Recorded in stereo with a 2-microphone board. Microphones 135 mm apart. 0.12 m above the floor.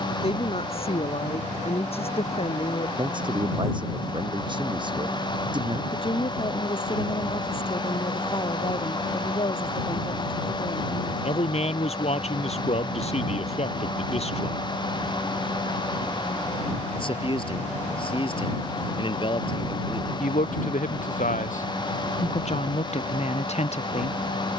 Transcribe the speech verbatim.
They do not see alike, and each is defending it. Thanks to the advice of a friendly chimney swift, didn't The junior partner was sitting at an office table near the fire writing, but he rose as the bunk entered the room. Every man was watching the scrub to see the effect of the discharge. It suffused him, seized him, and enveloped him completely. He looked to the hypnotized eyes. Uncle John looked at the man attentively.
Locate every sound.
0.2 s a woman speaking: 45° left (ahead or behind)
3.0 s a man speaking: 35° right (ahead or behind)
5.9 s a woman speaking: 40° left (ahead or behind)
11.2 s a man speaking: 50° left (ahead or behind)
16.9 s a man speaking: 40° left (ahead or behind)
20.2 s a man speaking: 75° left (ahead or behind)
22.2 s a woman speaking: 55° left (ahead or behind)